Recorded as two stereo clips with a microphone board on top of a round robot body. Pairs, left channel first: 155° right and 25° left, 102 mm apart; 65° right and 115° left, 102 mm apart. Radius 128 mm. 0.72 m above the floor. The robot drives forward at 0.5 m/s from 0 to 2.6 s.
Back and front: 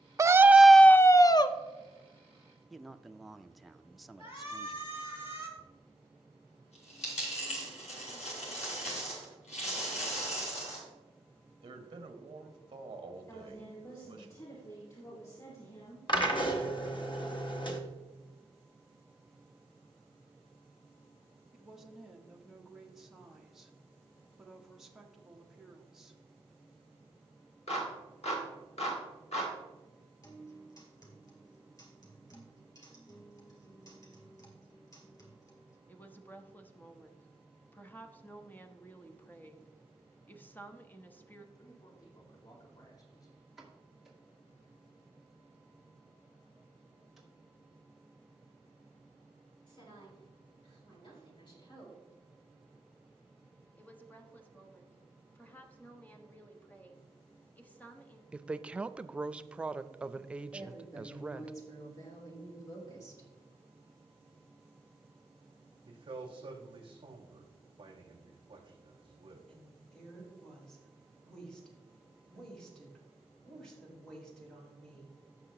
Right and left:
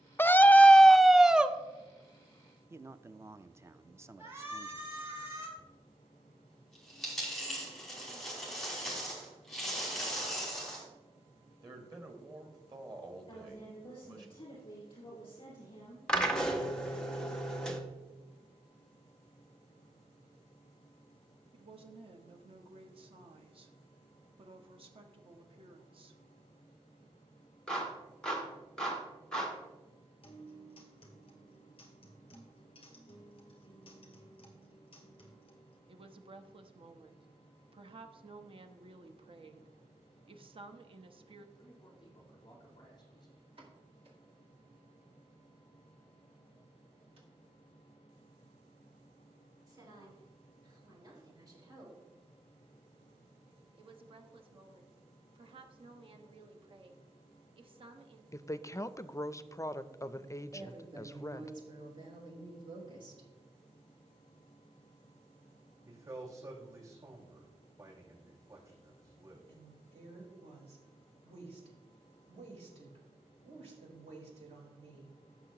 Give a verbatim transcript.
He had not been long in town and was somewhat of a stranger. There had been a warm thaw all day. Alexander listened Much... attentively to what was said to him. It was an inn of no great size, but of respectable appearance. It was a breathless moment. Perhaps no man really prayed. If some in a spirit... Three-four people that walk of rats, please. Said I, why nothing, I should hope. It was a breathless moment. Perhaps no man really prayed. If some in... If they count the gross product of an agent as rent... He fell suddenly somber, biting at reflection of his lip. And there it was. Wasted. Wasted. Worse than wasted on me.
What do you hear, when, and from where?
0.2 s a scream: 10° right, 0.5 m; by 1.6 s 170° right, 0.6 m
2.7 s a man speaking: 115° left, 0.6 m
4.2 s a shout: 175° left, 4.5 m
5.6 s a dropped coin: 155° right, 2.5 m
11.6 s a man speaking: 65° left, 1.5 m
13.3 s a woman speaking: 110° right, 2.5 m
16.1 s a drill: 150° right, 1.6 m
21.5 s a woman speaking: 110° left, 1.2 m
27.7 s a clap: 150° right, 2.5 m
30.2 s a guitar: 105° right, 2 m
35.9 s a woman speaking: 130° left, 1.0 m
41.5 s a man speaking: 110° right, 4.5 m
43.6 s a pop: 110° left, 2.5 m
49.7 s a woman speaking: 165° left, 4.5 m
53.8 s a woman speaking: 130° left, 1.5 m
58.3 s a woman speaking: 50° right, 0.6 m
60.5 s a woman speaking: 145° left, 3 m
65.8 s a man speaking: 60° left, 5 m
69.5 s a woman speaking: 120° left, 3.5 m